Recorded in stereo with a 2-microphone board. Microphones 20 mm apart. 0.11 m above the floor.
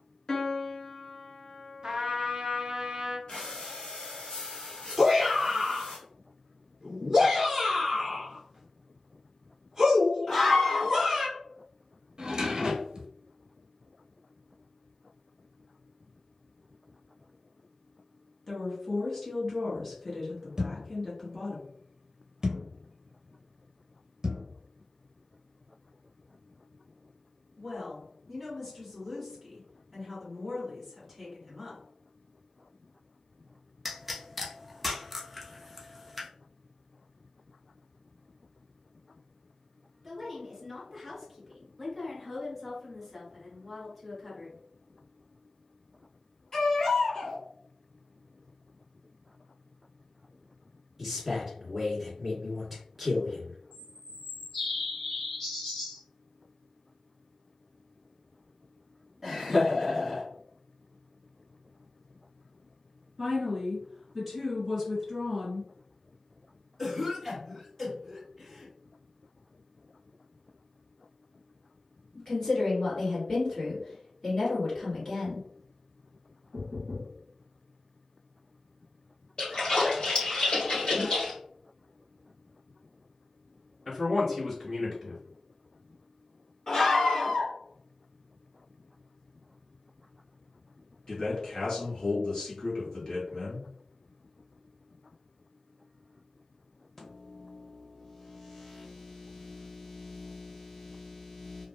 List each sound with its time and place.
0.3 s a piano: 35° left (ahead or behind), 0.5 m
1.8 s a trumpet: 30° right (ahead or behind), 0.6 m
3.3 s breathing: 55° left (ahead or behind), 1.1 m
5.0 s a shout: 20° right (ahead or behind), 1.5 m
10.3 s a scream: 25° left (ahead or behind), 1.4 m
12.2 s a drawer: 40° right (ahead or behind), 0.8 m
18.5 s a woman speaking: 20° left (ahead or behind), 1.1 m
20.6 s a thud: 30° right (ahead or behind), 0.7 m
27.6 s a woman speaking: 10° left (ahead or behind), 1.4 m
33.9 s a pop: 5° right (ahead or behind), 0.6 m
40.0 s a woman speaking: 10° left (ahead or behind), 1.4 m
41.8 s a woman speaking: 5° left (ahead or behind), 1.2 m
46.5 s a baby crying: 25° left (ahead or behind), 1.9 m
51.0 s a man speaking: 10° right (ahead or behind), 1.8 m
53.7 s a bird: 30° left (ahead or behind), 1.5 m
59.2 s laughter: 20° right (ahead or behind), 1.6 m
63.2 s a woman speaking: centre (ahead or behind), 1.9 m
66.8 s a cough: 15° left (ahead or behind), 1.4 m
72.2 s a woman speaking: 30° left (ahead or behind), 1.9 m
76.5 s knocking: 20° left (ahead or behind), 2.0 m
79.4 s a splash: 50° left (ahead or behind), 1.8 m
83.8 s a man speaking: 30° left (ahead or behind), 1.9 m
86.7 s a scream: 35° left (ahead or behind), 1.6 m
91.1 s a man speaking: 45° left (ahead or behind), 1.6 m
97.0 s a microwave: 25° left (ahead or behind), 1.6 m